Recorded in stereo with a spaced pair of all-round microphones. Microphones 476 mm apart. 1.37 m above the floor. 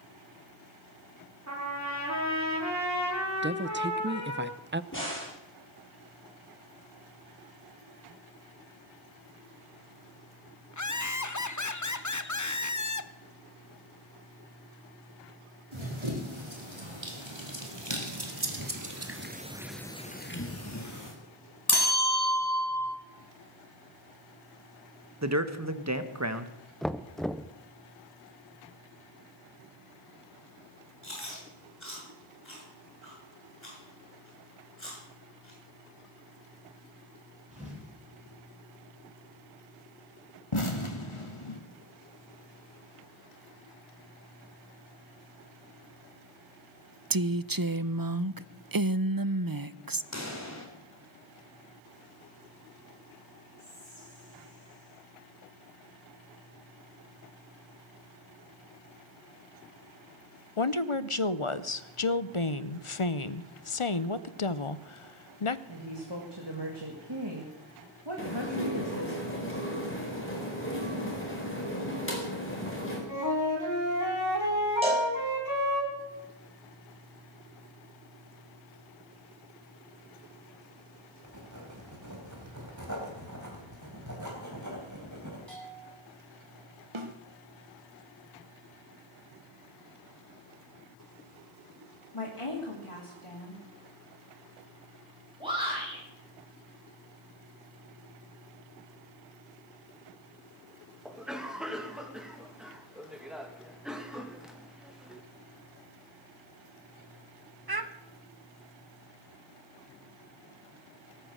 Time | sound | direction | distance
1.5 | a trumpet | 35° right (ahead or behind) | 4 m
3.4 | a woman speaking | 25° right (ahead or behind) | 0.5 m
4.9 | a crack | 25° left (ahead or behind) | 6.5 m
10.7 | laughter | 35° left (ahead or behind) | 0.9 m
15.7 | running footsteps | 70° right (ahead or behind) | 4.5 m
21.7 | a bell | 50° left (ahead or behind) | 1.2 m
25.2 | a man speaking | 30° right (ahead or behind) | 1.1 m
26.8 | knocking | centre (ahead or behind) | 0.5 m
31.0 | chewing | 25° left (ahead or behind) | 7.5 m
37.5 | a thud | 15° right (ahead or behind) | 6.5 m
40.5 | an explosion | 75° left (ahead or behind) | 1.6 m
47.1 | a woman speaking | 45° right (ahead or behind) | 0.5 m
50.1 | a pop | 30° left (ahead or behind) | 2.5 m
53.6 | whispering | 30° right (ahead or behind) | 4 m
60.6 | a woman speaking | 80° left | 0.7 m
65.7 | a woman speaking | 55° right (ahead or behind) | 1.9 m
68.2 | dishes clattering | 25° left (ahead or behind) | 4 m
73.1 | a flute | 35° left (ahead or behind) | 3 m
74.8 | a cowbell | 10° right (ahead or behind) | 6.5 m
81.2 | writing | 35° right (ahead or behind) | 3.5 m
85.5 | a bell | centre (ahead or behind) | 9.5 m
86.9 | a snare drum | 70° right (ahead or behind) | 1.3 m
92.1 | a woman speaking | 90° left | 3 m
95.4 | a shout | 10° right (ahead or behind) | 8 m
101.0 | a cough | centre (ahead or behind) | 2 m
107.7 | a child speaking | 45° right (ahead or behind) | 1.2 m